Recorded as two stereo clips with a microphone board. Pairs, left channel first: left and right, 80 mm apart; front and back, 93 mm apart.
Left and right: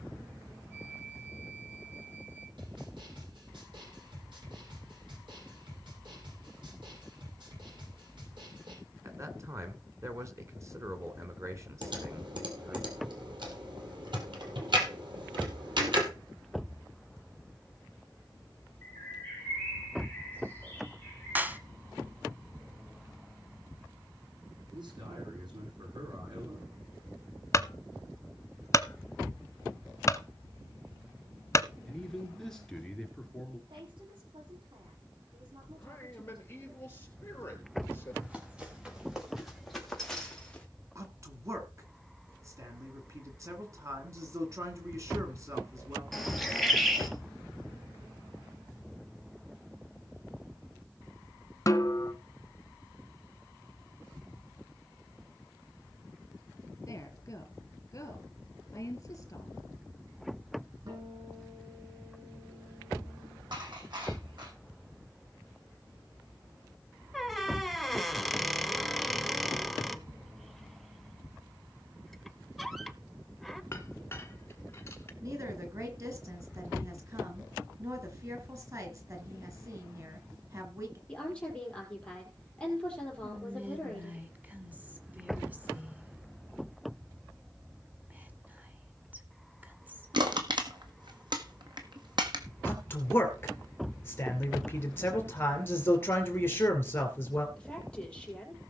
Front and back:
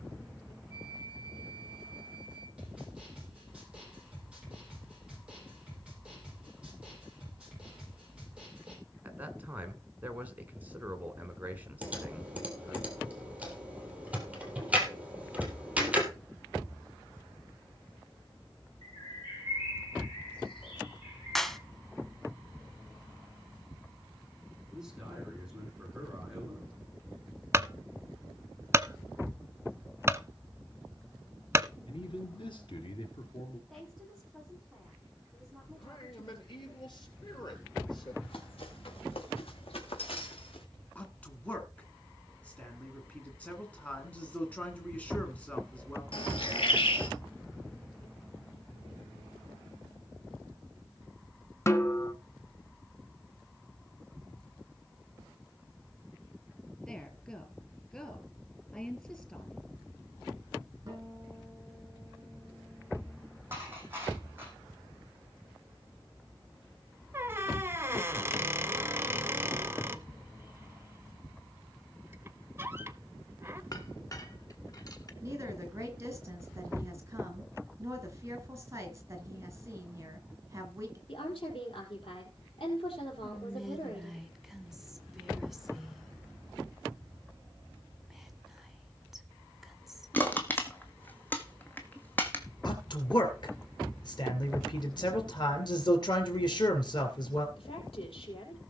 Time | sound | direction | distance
0.7 | a flute | 30° left | 1.6 m
2.6 | a snare drum | 100° right | 7 m
9.0 | a man speaking | 115° right | 1.6 m
11.8 | typing on a keyboard | 105° right | 3.5 m
18.8 | a bird | 20° left | 3.5 m
21.4 | a clap | 80° right | 0.8 m
24.7 | a man speaking | 95° right | 9.5 m
27.5 | a clunk | 125° left | 0.6 m
31.9 | a man speaking | 5° left | 2.5 m
33.7 | a woman speaking | 90° right | 6.5 m
35.8 | a man speaking | 30° left | 3.5 m
38.2 | running footsteps | 20° right | 3.5 m
41.0 | a man speaking | 70° right | 2 m
46.1 | a bird | straight ahead | 2 m
51.7 | a snare drum | 55° left | 0.7 m
56.9 | a woman speaking | 75° left | 1.9 m
60.9 | a guitar | 125° right | 8 m
63.5 | dishes clattering | 115° right | 5.5 m
67.1 | a squeak | straight behind | 0.7 m
73.7 | a clink | 35° left | 1.2 m
75.2 | a woman speaking | 130° right | 3 m
81.1 | a woman speaking | 10° left | 4.5 m
83.2 | whispering | 100° right | 1.5 m
90.1 | crushing | 70° right | 1.5 m
92.6 | a man speaking | 30° left | 3 m
97.6 | a woman speaking | 15° left | 4.5 m